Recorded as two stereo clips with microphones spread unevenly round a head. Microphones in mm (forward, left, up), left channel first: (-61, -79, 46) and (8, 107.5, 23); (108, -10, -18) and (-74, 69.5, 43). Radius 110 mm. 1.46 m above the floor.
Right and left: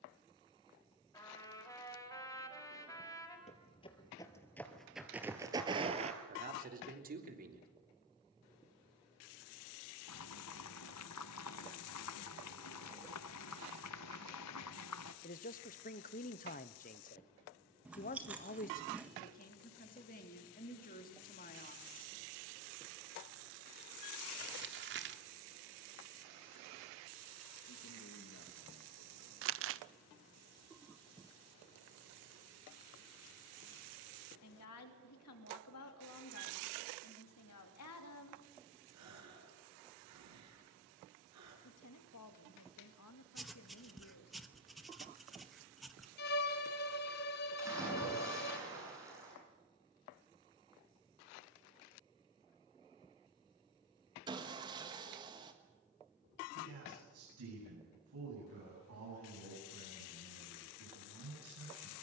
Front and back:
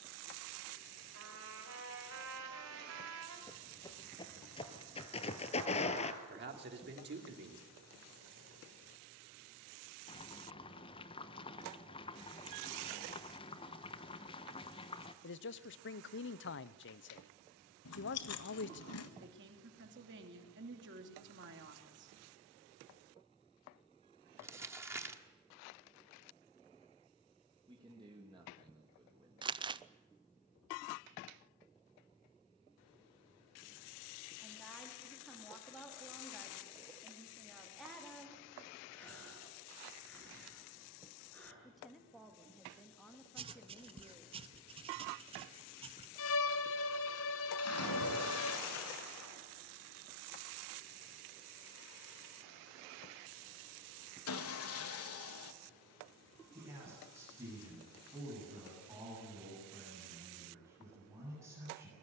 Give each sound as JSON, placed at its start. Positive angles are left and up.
{"t": 1.1, "sound": "a trumpet", "azimuth_deg": 175, "distance_m": 5.0}
{"t": 3.5, "sound": "footsteps", "azimuth_deg": -120, "distance_m": 1.7}
{"t": 6.3, "sound": "a man speaking", "azimuth_deg": 120, "distance_m": 3.5}
{"t": 10.1, "sound": "boiling", "azimuth_deg": -100, "distance_m": 0.8}
{"t": 15.2, "sound": "a man speaking", "azimuth_deg": -55, "distance_m": 0.7}
{"t": 17.9, "sound": "chewing", "azimuth_deg": -15, "distance_m": 1.7}
{"t": 19.2, "sound": "a woman speaking", "azimuth_deg": -160, "distance_m": 3.0}
{"t": 24.4, "sound": "crumpling", "azimuth_deg": 95, "distance_m": 1.3}
{"t": 27.7, "sound": "a man speaking", "azimuth_deg": -135, "distance_m": 1.9}
{"t": 29.4, "sound": "crumpling", "azimuth_deg": 80, "distance_m": 0.6}
{"t": 34.4, "sound": "a woman speaking", "azimuth_deg": -115, "distance_m": 3.0}
{"t": 38.9, "sound": "a gasp", "azimuth_deg": 65, "distance_m": 7.5}
{"t": 41.6, "sound": "a woman speaking", "azimuth_deg": -115, "distance_m": 1.7}
{"t": 43.4, "sound": "writing", "azimuth_deg": 170, "distance_m": 0.8}
{"t": 46.2, "sound": "a violin", "azimuth_deg": -60, "distance_m": 1.0}
{"t": 47.6, "sound": "a splash", "azimuth_deg": -10, "distance_m": 7.0}
{"t": 54.3, "sound": "sawing", "azimuth_deg": -5, "distance_m": 1.5}
{"t": 56.5, "sound": "a man speaking", "azimuth_deg": 80, "distance_m": 10.0}